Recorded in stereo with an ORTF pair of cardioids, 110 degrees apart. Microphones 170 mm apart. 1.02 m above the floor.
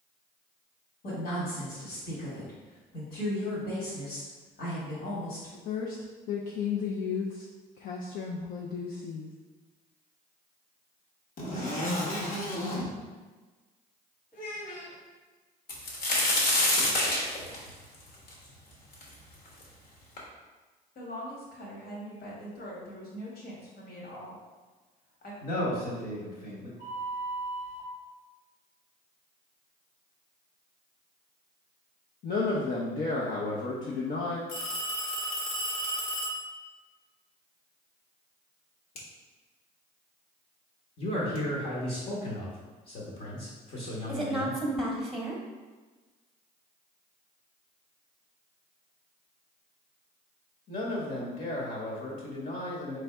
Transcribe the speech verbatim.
What nonsense to speak of it, when through your baseness I have been almost— First there came the youths, Castor and Polydeuces. So long as Cutter had me by the throat, there was no chance for me at all. I No, said David faintly. None of them dare, however, to deny. You are here highly spoken of, said the prince, for so young. Is it not some bad affair? None of them dare, however, to deny the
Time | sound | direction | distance
1.0 | a woman speaking | 70° left | 1.9 m
5.7 | a woman speaking | 60° left | 0.6 m
11.4 | a zipper | 55° left | 1.2 m
14.3 | a child speaking | 55° left | 1.6 m
15.7 | a crack | 60° left | 1.4 m
20.9 | a woman speaking | 70° left | 1.9 m
25.4 | a man speaking | 65° left | 1.8 m
26.8 | a flute | 70° left | 1.5 m
32.2 | a man speaking | 60° left | 0.8 m
34.5 | a phone ringing | 65° left | 1.8 m
39.0 | a finger snap | 65° left | 1.4 m
41.0 | a man speaking | 55° left | 1.2 m
44.1 | a woman speaking | straight ahead | 1.2 m
50.7 | a man speaking | 55° left | 1.4 m